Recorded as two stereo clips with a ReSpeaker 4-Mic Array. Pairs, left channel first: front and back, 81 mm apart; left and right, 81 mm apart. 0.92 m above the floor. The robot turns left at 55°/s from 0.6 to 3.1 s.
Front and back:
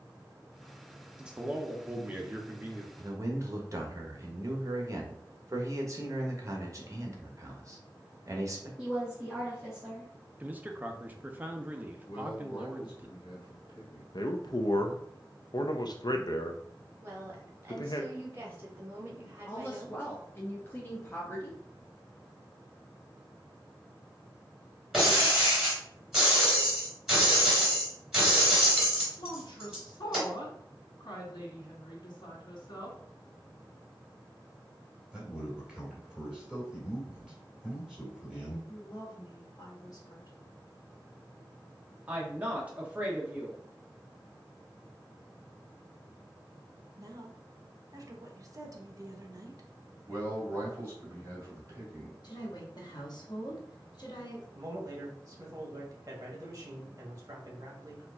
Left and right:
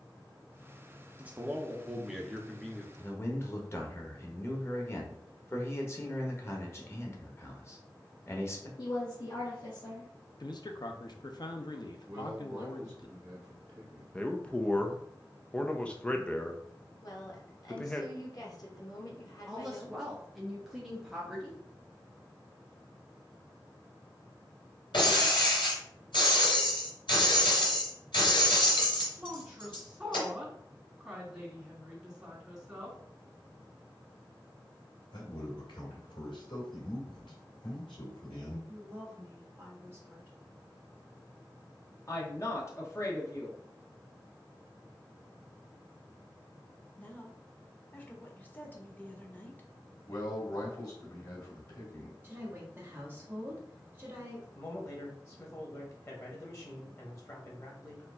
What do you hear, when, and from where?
1.2 s a man speaking: 115° right, 0.8 m; by 2.9 s 150° left, 0.8 m
3.0 s a man speaking: 145° left, 1.1 m; by 8.7 s 140° left, 1.1 m
8.8 s a woman speaking: 105° left, 1.3 m
10.4 s a man speaking: 115° left, 0.7 m
12.1 s a man speaking: 20° right, 1.2 m
14.1 s a man speaking: 15° left, 0.6 m
17.0 s a woman speaking: 125° left, 1.4 m
19.5 s a woman speaking: 10° right, 0.8 m
24.9 s breaking glass: 95° left, 2.5 m
29.2 s a woman speaking: 10° right, 1.9 m
35.1 s a man speaking: 100° left, 2.5 m
38.7 s a woman speaking: 35° right, 1.7 m
42.1 s a woman speaking: 120° left, 0.9 m
47.0 s a woman speaking: 155° left, 0.9 m
50.1 s a man speaking: 125° left, 2 m
52.2 s a woman speaking: 25° right, 1.6 m
54.5 s a man speaking: 135° left, 1.6 m